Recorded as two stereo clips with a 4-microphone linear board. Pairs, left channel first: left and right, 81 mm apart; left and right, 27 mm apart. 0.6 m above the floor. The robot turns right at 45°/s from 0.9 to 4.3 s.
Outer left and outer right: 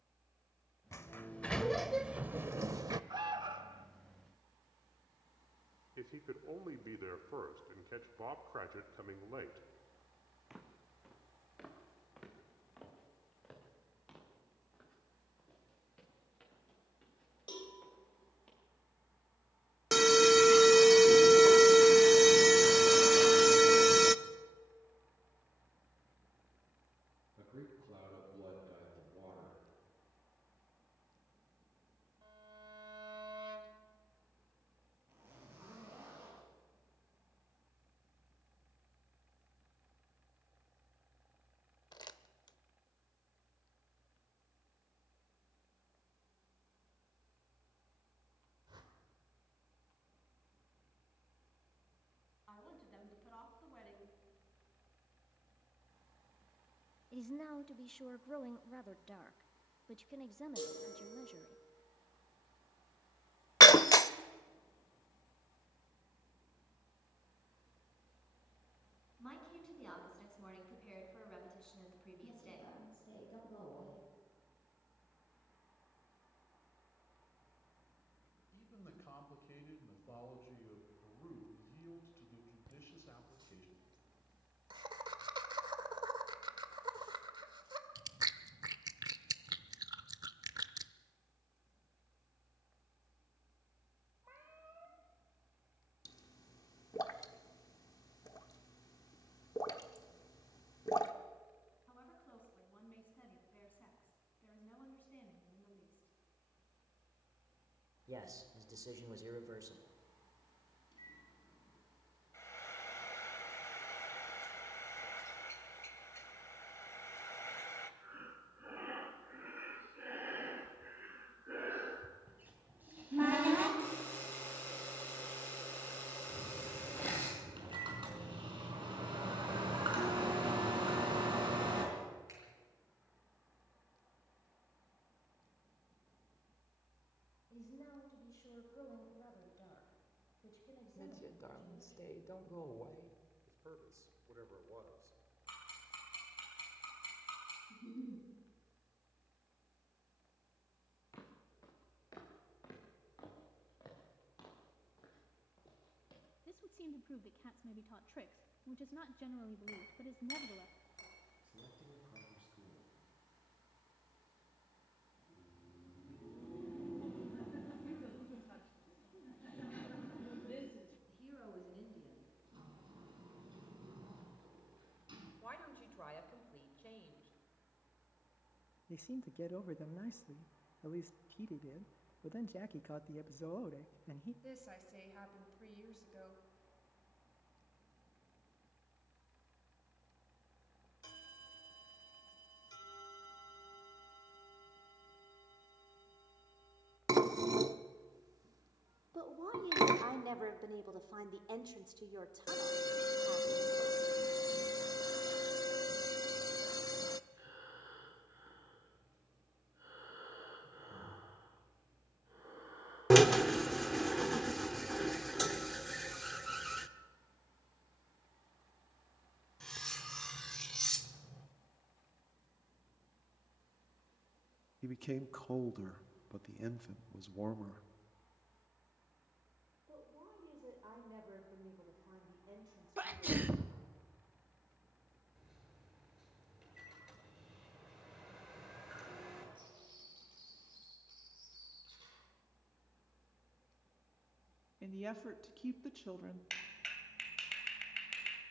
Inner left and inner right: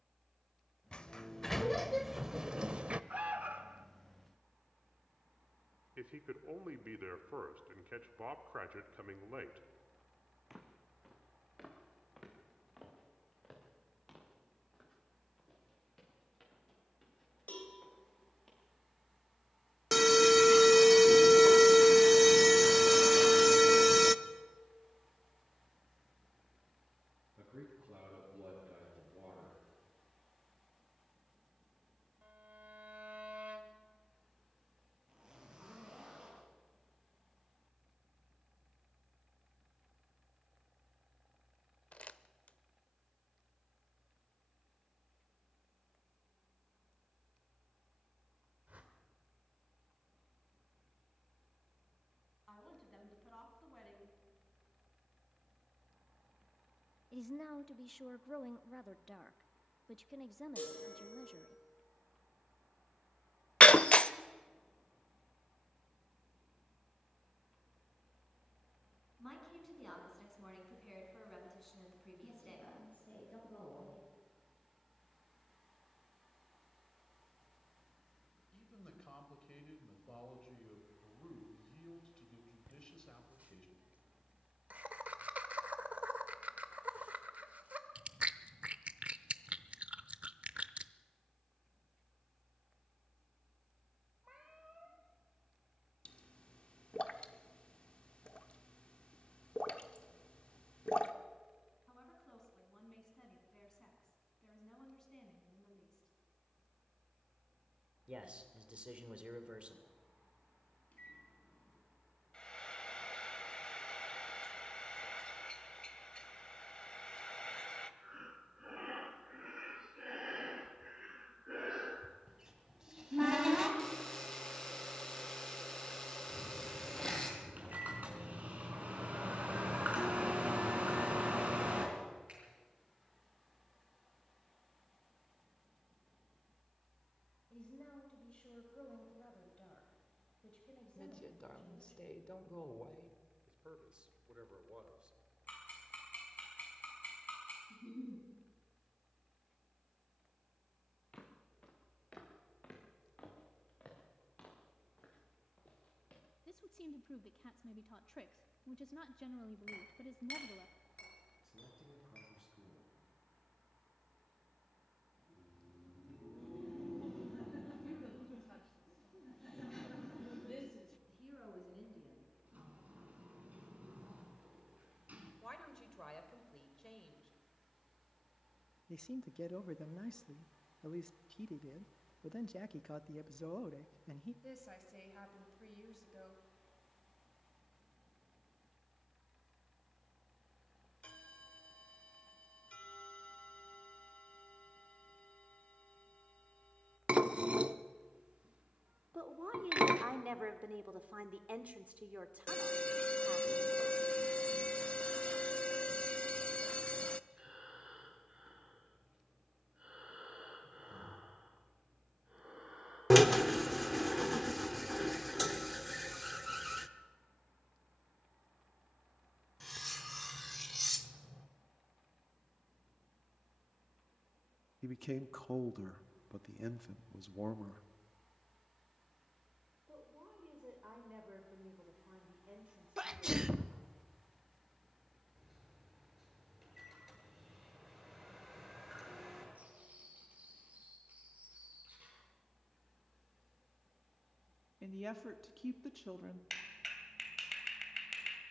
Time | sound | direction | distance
0.9 | a sliding door | 140° left | 0.6 m
3.1 | an alarm | 115° right | 1.0 m
6.0 | a man speaking | 55° right (ahead or behind) | 1.3 m
10.5 | footsteps | centre (ahead or behind) | 2.5 m
17.5 | a cowbell | 70° left (ahead or behind) | 3.5 m
19.9 | an alarm | 5° right (ahead or behind) | 0.6 m
27.4 | a man speaking | 55° right (ahead or behind) | 9 m
32.2 | a violin | 65° right (ahead or behind) | 2.0 m
35.1 | a zipper | 30° right (ahead or behind) | 6 m
41.9 | crumpling | 55° left (ahead or behind) | 0.6 m
48.7 | a whoosh | 65° right (ahead or behind) | 1.9 m
52.5 | a woman speaking | 10° left (ahead or behind) | 5 m
57.1 | a woman speaking | 5° left (ahead or behind) | 0.6 m
60.5 | a chime | 75° left (ahead or behind) | 2.5 m
63.6 | breaking glass | 45° left (ahead or behind) | 0.5 m
69.2 | a woman speaking | 10° left (ahead or behind) | 6 m
72.2 | a woman speaking | 80° left | 10 m
78.5 | a man speaking | 30° left (ahead or behind) | 3.5 m
82.7 | laughter | 70° right (ahead or behind) | 1.7 m
88.0 | chewing | 50° right (ahead or behind) | 0.6 m
94.2 | a cat meowing | 25° right (ahead or behind) | 3 m
96.0 | a pop | 45° left (ahead or behind) | 1.1 m
101.9 | a woman speaking | 20° left (ahead or behind) | 5 m
108.1 | a man speaking | 45° right (ahead or behind) | 2.5 m
110.9 | a microwave | 65° left (ahead or behind) | 4 m
112.3 | frying | 35° left (ahead or behind) | 1.1 m
118.0 | breathing | 25° right (ahead or behind) | 2 m
122.3 | a cupboard door | 25° right (ahead or behind) | 3.5 m
123.8 | a buzzer | 25° left (ahead or behind) | 4 m
126.3 | a microwave | 80° right | 4.5 m
132.3 | a finger snap | 45° right (ahead or behind) | 9.5 m
137.5 | a woman speaking | 45° left (ahead or behind) | 3 m
140.9 | a woman speaking | 35° left (ahead or behind) | 2 m
143.5 | a man speaking | 40° right (ahead or behind) | 2 m
145.5 | ticking | 75° left (ahead or behind) | 6 m
147.7 | a giggle | 60° left (ahead or behind) | 7 m
151.1 | footsteps | 40° left (ahead or behind) | 3.5 m
156.5 | a woman speaking | 20° left (ahead or behind) | 0.7 m
159.7 | a clink | 45° left (ahead or behind) | 6 m
161.4 | a man speaking | 15° right (ahead or behind) | 7 m
165.2 | laughter | 15° left (ahead or behind) | 1.3 m
171.1 | a woman speaking | 5° left (ahead or behind) | 6 m
172.4 | a sliding door | 70° right (ahead or behind) | 4 m
175.4 | a woman speaking | 20° left (ahead or behind) | 2.5 m
178.9 | a man speaking | 25° left (ahead or behind) | 0.6 m
184.4 | a woman speaking | 5° right (ahead or behind) | 3 m
191.0 | a bell | 55° left (ahead or behind) | 1.7 m
197.1 | dishes clattering | 50° right (ahead or behind) | 0.7 m
199.1 | a woman speaking | 60° right (ahead or behind) | 1.4 m
202.5 | an alarm | 45° left (ahead or behind) | 0.5 m
207.3 | breathing | 40° right (ahead or behind) | 7.5 m
213.1 | a drill | centre (ahead or behind) | 0.9 m
219.6 | cutlery clinking | 5° left (ahead or behind) | 1.0 m
224.8 | a man speaking | centre (ahead or behind) | 0.6 m
229.9 | a woman speaking | 55° right (ahead or behind) | 2 m
233.0 | a sneeze | 25° right (ahead or behind) | 0.6 m
235.3 | a microwave | 5° right (ahead or behind) | 8 m
239.6 | cutlery clinking | 75° right (ahead or behind) | 7.5 m
244.8 | a woman speaking | 5° left (ahead or behind) | 0.9 m
246.5 | a clap | 5° left (ahead or behind) | 2.5 m